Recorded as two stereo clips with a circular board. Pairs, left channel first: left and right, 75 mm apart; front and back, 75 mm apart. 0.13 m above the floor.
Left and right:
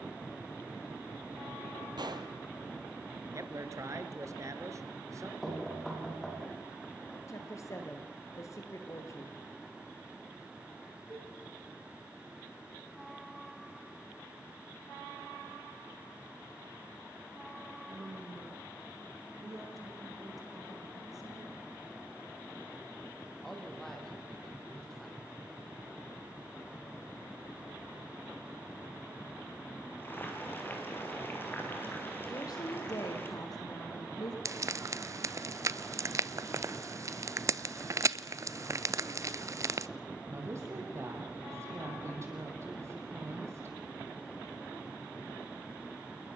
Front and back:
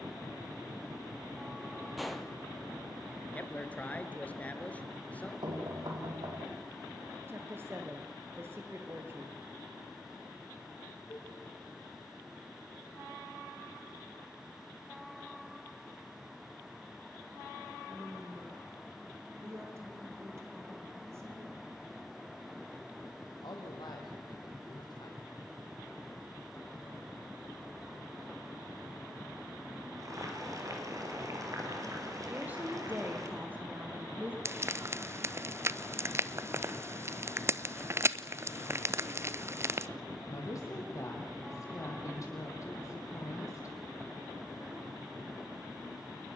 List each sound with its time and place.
2.0 s a gunshot: 90° right, 1.4 m
3.3 s a man speaking: 65° right, 1.6 m
5.4 s knocking: 175° left, 6.5 m
7.3 s a woman speaking: 130° left, 3 m
11.1 s a cowbell: 50° right, 8.5 m
17.9 s a woman speaking: 130° right, 6.5 m
23.4 s a man speaking: 5° left, 5 m
30.0 s boiling: 150° left, 3.5 m
32.3 s a woman speaking: 115° left, 3.5 m
34.5 s frying: 130° right, 0.5 m
40.3 s a woman speaking: 40° right, 5 m